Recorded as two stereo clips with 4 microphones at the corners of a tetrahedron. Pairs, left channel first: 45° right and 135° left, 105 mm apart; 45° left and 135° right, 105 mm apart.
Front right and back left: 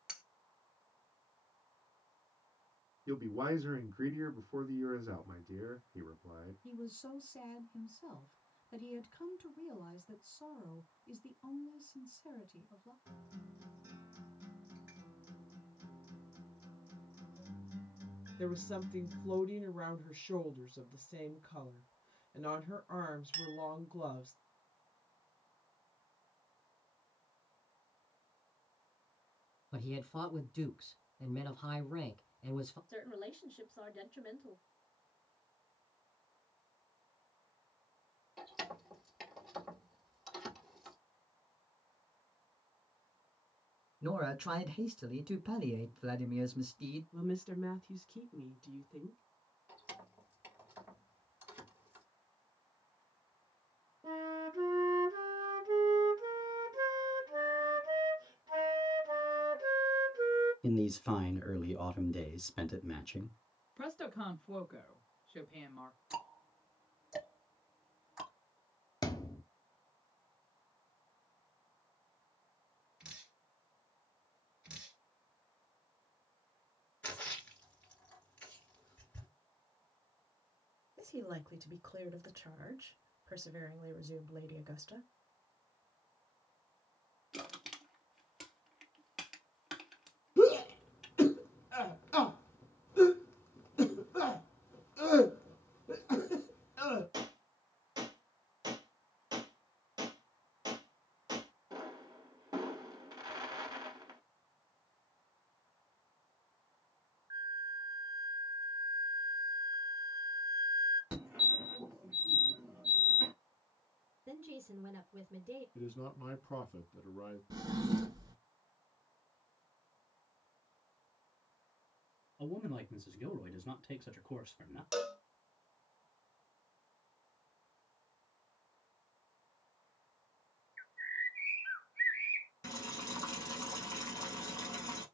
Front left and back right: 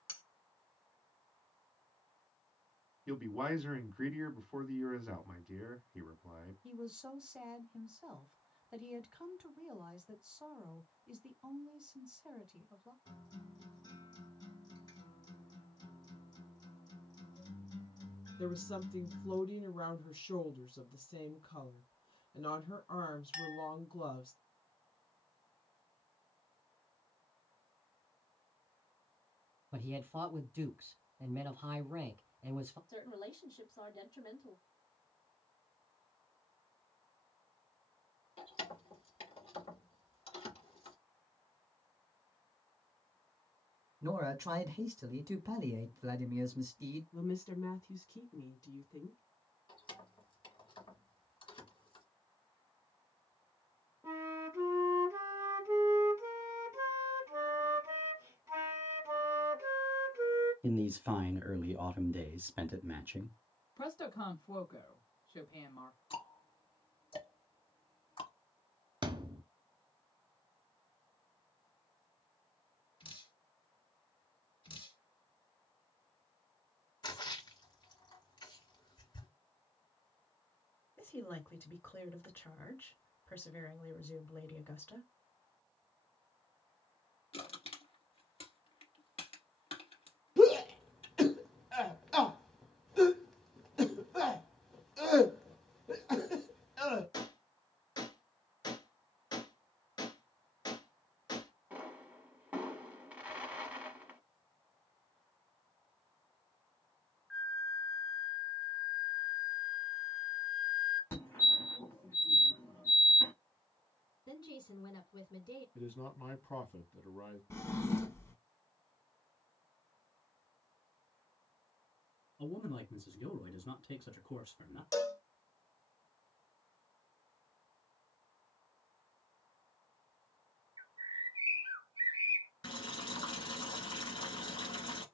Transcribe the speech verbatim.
"You'll be wiser and greedier before the year is out, my dear," he replied. He was so sad himself that he had come to realize that sorrow is the only sincerity of life. There was something floating around her shoulders of the same color, and on her arms were long gloves. But he had fought with dukes and men of high rank, and was... Certain relationships are detrimental. Nora tried hastily to palliate Vladimir's misdeed. Will Mister Matthews keep me, do you think? In these fine early autumn days spent at Matching. Presto con fuoco, Chopin marked. Is he likely to be cleared of the charge? Perseveringly resumed Lady Augusta. Then Jason went up with Medea. It is not my prophet that arrived. A woman like Missus Gilroy does not take such a course for nothing.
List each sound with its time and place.
0.1 s cutlery clinking: 55° left, 1.5 m
3.1 s a man speaking: 140° left, 1.3 m
6.6 s a woman speaking: 60° right, 1.0 m
13.1 s a guitar: 70° left, 2 m
18.4 s a woman speaking: 25° left, 1.9 m
23.3 s a clink: 70° right, 0.9 m
29.7 s a man speaking: 110° right, 1.1 m
32.9 s a woman speaking: 30° left, 2 m
38.4 s keys jangling: 45° left, 1.6 m
44.0 s a man speaking: 150° right, 1.4 m
47.1 s a woman speaking: 40° left, 1.4 m
49.7 s keys jangling: 70° left, 2 m
54.0 s a flute: 165° left, 0.9 m
60.6 s a man speaking: 125° right, 1.0 m
63.8 s a woman speaking: 35° left, 1.6 m
66.1 s ticking: 50° left, 2 m
69.0 s a thud: 95° right, 0.5 m
73.0 s dripping: 55° left, 1.9 m
77.0 s a splash: 25° left, 2 m
81.0 s a woman speaking: 100° left, 1.6 m
87.3 s crushing: 45° left, 1.5 m
90.4 s a shout: 40° right, 1.1 m
97.1 s a gunshot: 90° left, 0.8 m
101.7 s a pop: 155° left, 1.1 m
107.3 s a flute: 135° left, 0.7 m
111.1 s a fire alarm: 75° left, 2 m
114.3 s a woman speaking: 70° left, 2.5 m
115.8 s a man speaking: straight ahead, 1.3 m
117.5 s a drawer: 100° left, 0.7 m
122.4 s a man speaking: 30° left, 1.9 m
124.9 s a cowbell: 55° left, 0.5 m
130.8 s a bird: 115° right, 0.6 m
132.6 s boiling: 10° left, 1.4 m